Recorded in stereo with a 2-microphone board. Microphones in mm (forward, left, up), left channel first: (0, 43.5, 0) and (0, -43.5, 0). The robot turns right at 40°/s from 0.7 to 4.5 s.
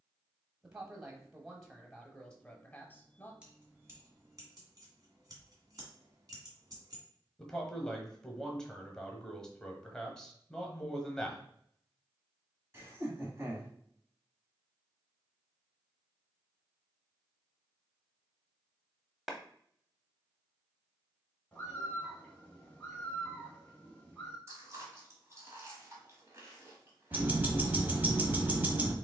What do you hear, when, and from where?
0.6 s a man speaking: 10° right (ahead or behind), 1.0 m; by 3.3 s 25° left (ahead or behind), 1.0 m
3.4 s keys jangling: 15° right (ahead or behind), 1.5 m; by 7.0 s 45° right (ahead or behind), 1.5 m
7.4 s a man speaking: 5° left (ahead or behind), 1.0 m
12.7 s laughter: 30° right (ahead or behind), 1.9 m
19.3 s a clap: 5° right (ahead or behind), 0.7 m
21.5 s a bird: 20° left (ahead or behind), 1.6 m
24.5 s chewing: 35° right (ahead or behind), 1.6 m
27.1 s ticking: 20° right (ahead or behind), 1.0 m